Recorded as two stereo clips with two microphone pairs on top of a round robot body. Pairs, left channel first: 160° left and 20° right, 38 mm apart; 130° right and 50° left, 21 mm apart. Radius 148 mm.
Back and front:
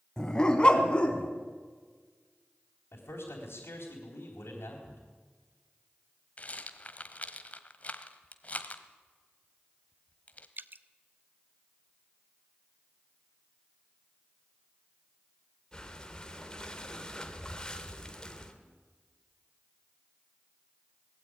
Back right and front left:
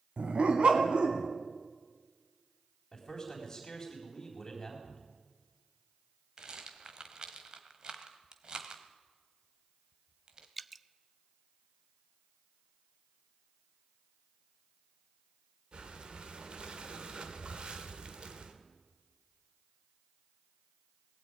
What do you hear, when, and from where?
0.2 s a dog barking: 90° left, 1.7 m; by 1.3 s 100° left, 3 m
2.9 s a man speaking: 150° left, 4 m
6.4 s a rattle: 105° left, 1.1 m
10.6 s dripping: 45° right, 0.8 m
15.7 s breathing: 95° left, 2 m